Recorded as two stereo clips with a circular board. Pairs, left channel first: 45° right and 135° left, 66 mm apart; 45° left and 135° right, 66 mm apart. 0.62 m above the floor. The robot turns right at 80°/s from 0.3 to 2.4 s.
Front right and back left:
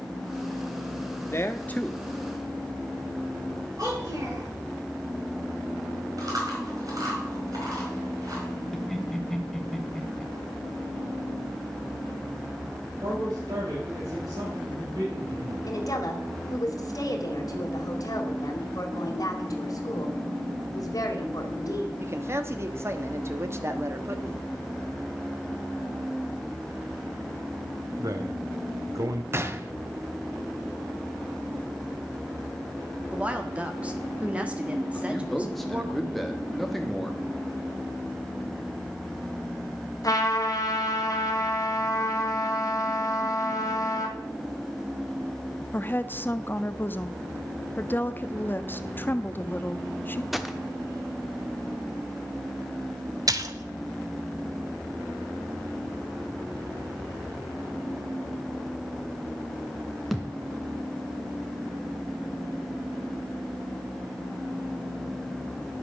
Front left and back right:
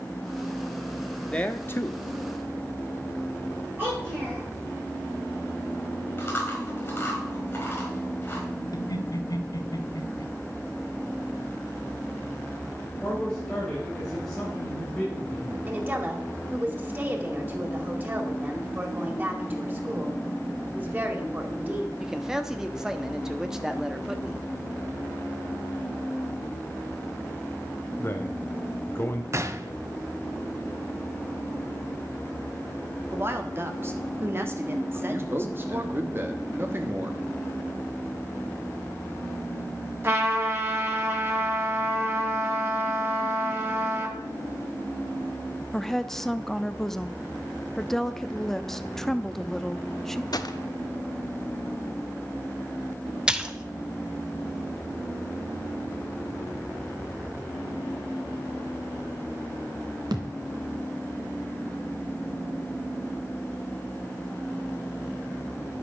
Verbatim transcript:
There, too. Cargo started as if something completely. And Adela, who was to stay a day or two in the hotel with them before going back into her school, was very important indeed. You can fancy the excitement into which that letter put me. Then, going... The wild ducks, who nested in the sedge bushes, and a good bed, nothing more. Her head sunk on her bosom. Her delicate lips trembled a little. She...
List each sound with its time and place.
1.3 s a man speaking: 25° right, 0.7 m; by 2.0 s 35° left, 0.7 m
3.8 s a child speaking: 165° left, 7 m
6.2 s chewing: 105° left, 4.5 m
8.7 s laughter: 40° left, 1.6 m
13.0 s a man speaking: 125° left, 3 m
15.7 s a woman speaking: 75° right, 2.5 m
22.0 s a man speaking: 150° left, 1.0 m
28.0 s a man speaking: 100° left, 1.5 m
29.3 s a gunshot: 175° right, 0.8 m
33.1 s a woman speaking: 160° right, 1.4 m
35.0 s a man speaking: 130° right, 1.4 m
40.0 s a trumpet: 80° right, 2 m
45.7 s a woman speaking: 35° right, 0.6 m
50.3 s a gunshot: 45° left, 0.8 m
53.3 s a splash: 150° left, 0.7 m
60.1 s a thud: 135° right, 1.7 m